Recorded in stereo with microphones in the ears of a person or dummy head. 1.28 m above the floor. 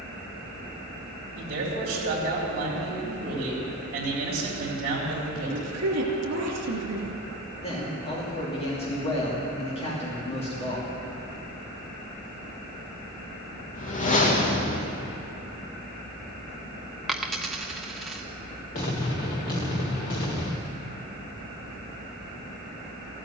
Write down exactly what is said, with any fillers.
He therefore struck out blindly and cruelly, and the innocent went down with the The guilty. prudent thrived in prudent. Then all the court began to bewail, and the captain most of all.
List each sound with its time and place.
1.4 s a man speaking: 45° right (ahead or behind), 4 m
5.5 s a woman speaking: 75° right (ahead or behind), 3 m
7.6 s a man speaking: 35° left (ahead or behind), 3 m
13.8 s a whoosh: 40° left (ahead or behind), 1.1 m
17.1 s a dropped coin: centre (ahead or behind), 0.6 m
18.7 s an explosion: 20° left (ahead or behind), 0.9 m